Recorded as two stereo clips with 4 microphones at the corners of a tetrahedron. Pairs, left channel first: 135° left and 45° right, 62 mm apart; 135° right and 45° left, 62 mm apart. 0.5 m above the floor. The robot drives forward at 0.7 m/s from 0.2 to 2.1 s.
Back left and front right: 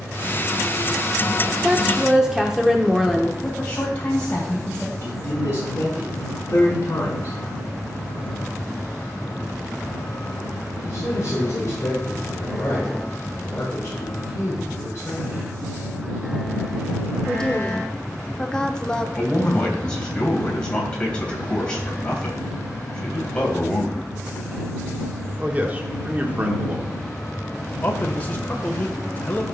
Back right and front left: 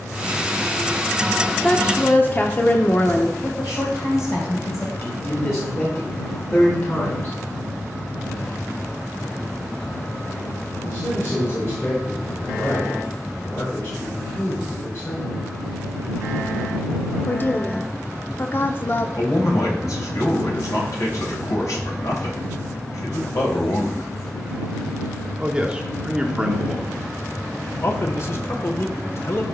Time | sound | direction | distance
1.6 | a woman speaking | 85° right | 1.0 m
3.4 | a woman speaking | 155° right | 2.5 m
5.0 | a man speaking | 170° right | 5.5 m
10.8 | a man speaking | straight behind | 5.5 m
17.3 | a woman speaking | 155° right | 0.8 m
19.2 | a man speaking | 150° right | 3 m
25.4 | a man speaking | 15° right | 1.1 m
27.8 | a man speaking | 165° right | 1.6 m